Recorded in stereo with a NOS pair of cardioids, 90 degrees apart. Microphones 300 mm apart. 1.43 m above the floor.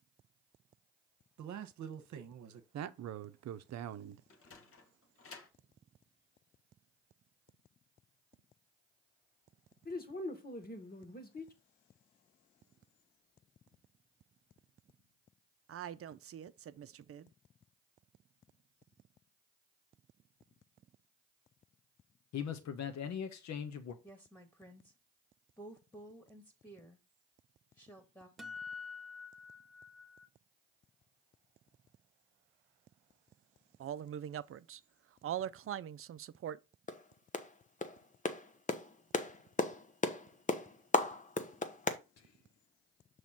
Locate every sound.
1.4 s a man speaking: 60° right, 1.1 m
2.7 s a man speaking: 60° right, 0.7 m
4.3 s a sliding door: 45° left, 1.3 m
9.8 s a man speaking: 30° left, 1.7 m
15.7 s a woman speaking: 45° right, 0.7 m
22.3 s a man speaking: 60° left, 0.8 m
24.0 s a woman speaking: 10° left, 1.6 m
28.4 s a guitar: straight ahead, 0.8 m
33.8 s a man speaking: 45° right, 0.5 m
36.9 s a clap: 25° left, 0.8 m
42.2 s whispering: 50° left, 0.6 m